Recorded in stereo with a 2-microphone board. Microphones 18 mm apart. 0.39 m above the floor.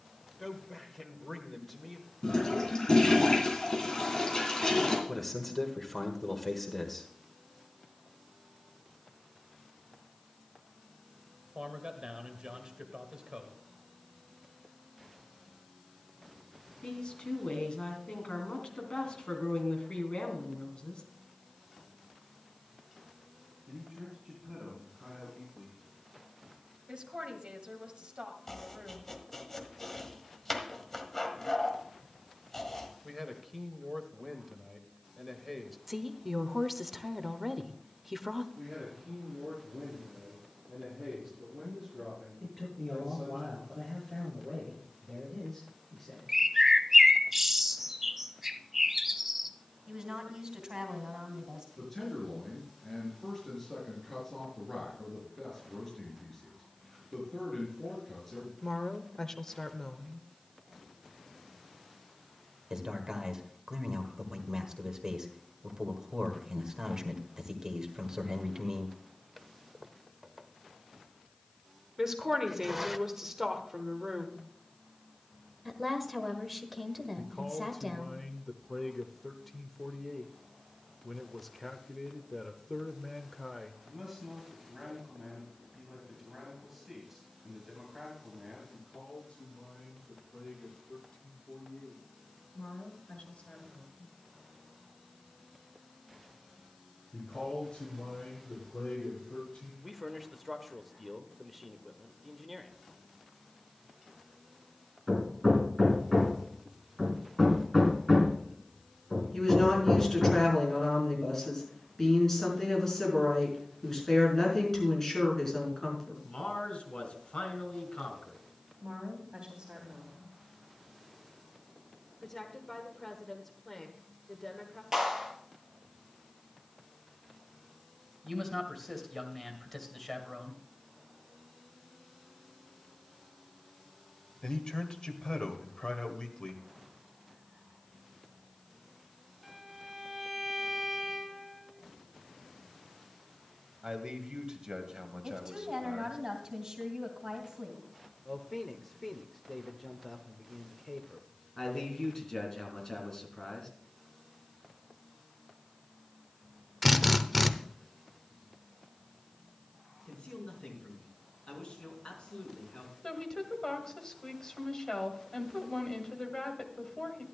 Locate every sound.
0.4 s a man speaking: 10° left (ahead or behind), 1.3 m
2.2 s a toilet flushing: 40° left (ahead or behind), 3 m
5.1 s a man speaking: 5° left (ahead or behind), 1.4 m
11.4 s a man speaking: 50° right (ahead or behind), 1.7 m
16.8 s a woman speaking: 60° left (ahead or behind), 3 m
23.7 s a man speaking: 20° right (ahead or behind), 4 m
26.9 s a woman speaking: 60° right (ahead or behind), 1.6 m
28.5 s chopping: 20° left (ahead or behind), 1.5 m
33.0 s a man speaking: centre (ahead or behind), 1.3 m
35.9 s a woman speaking: 5° right (ahead or behind), 0.8 m
38.6 s a man speaking: 5° right (ahead or behind), 6 m
42.4 s a man speaking: 10° left (ahead or behind), 6.5 m
46.3 s a bird: 20° right (ahead or behind), 0.7 m
49.9 s a woman speaking: 45° right (ahead or behind), 3 m
51.8 s a man speaking: 15° left (ahead or behind), 5 m
58.6 s a woman speaking: 25° left (ahead or behind), 0.9 m
62.7 s a man speaking: 35° right (ahead or behind), 1.6 m
69.4 s a toilet flushing: 10° right (ahead or behind), 0.5 m
72.0 s a woman speaking: 20° right (ahead or behind), 1.4 m
75.7 s a woman speaking: centre (ahead or behind), 1.3 m
77.2 s a man speaking: 5° left (ahead or behind), 0.8 m
83.8 s a man speaking: 5° right (ahead or behind), 3 m
88.7 s a man speaking: 65° left (ahead or behind), 6 m
92.5 s a woman speaking: 75° left (ahead or behind), 5 m
97.1 s a man speaking: 50° left (ahead or behind), 6.5 m
99.8 s a man speaking: centre (ahead or behind), 1.0 m
105.1 s hammering: 5° left (ahead or behind), 4 m
109.3 s a woman speaking: 25° left (ahead or behind), 5.5 m
116.2 s a man speaking: 70° left (ahead or behind), 3 m
118.8 s a woman speaking: 50° right (ahead or behind), 3 m
122.2 s a woman speaking: 15° left (ahead or behind), 1.4 m
124.9 s a clap: 15° right (ahead or behind), 7 m
128.2 s a man speaking: 10° left (ahead or behind), 2.0 m
134.4 s a man speaking: 50° left (ahead or behind), 1.6 m
139.4 s a violin: 5° right (ahead or behind), 1.8 m
143.8 s a man speaking: 45° right (ahead or behind), 1.7 m
145.2 s a woman speaking: 35° right (ahead or behind), 2.5 m
148.2 s a man speaking: 5° left (ahead or behind), 0.9 m
151.6 s a man speaking: 30° left (ahead or behind), 3.5 m
156.8 s a drill: centre (ahead or behind), 0.7 m
160.1 s a man speaking: 65° left (ahead or behind), 5 m
163.0 s a woman speaking: 30° left (ahead or behind), 1.9 m